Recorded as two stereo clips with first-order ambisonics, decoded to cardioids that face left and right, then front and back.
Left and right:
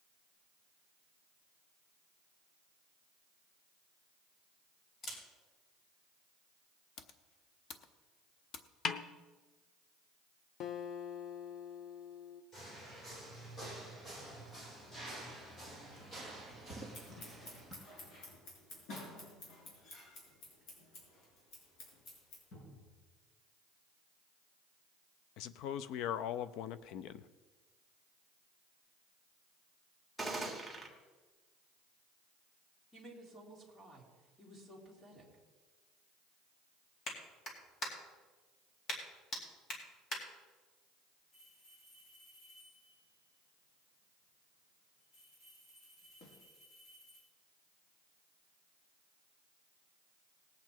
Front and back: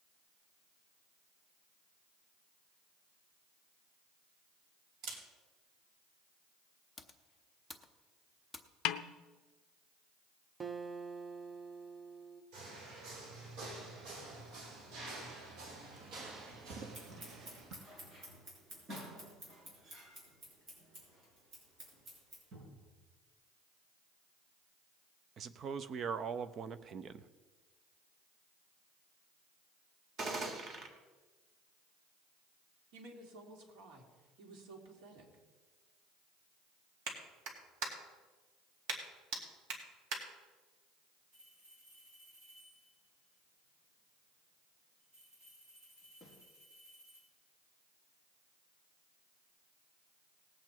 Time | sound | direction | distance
5.0 | a camera shutter | 150° left | 3 m
7.0 | typing on a keyboard | 75° left | 0.7 m
8.8 | a snare drum | 30° left | 0.7 m
10.6 | a guitar | 110° left | 0.5 m
12.5 | footsteps | 155° left | 5.5 m
16.9 | scissors | 120° left | 5.5 m
22.5 | a cupboard door | 130° left | 7 m
25.4 | a man speaking | 120° left | 0.5 m
30.2 | a gunshot | 170° left | 1.5 m
32.9 | a woman speaking | 170° left | 3 m
37.1 | a clap | 150° left | 2.5 m
41.3 | a bell | 135° left | 6 m
46.2 | a snare drum | 100° left | 3.5 m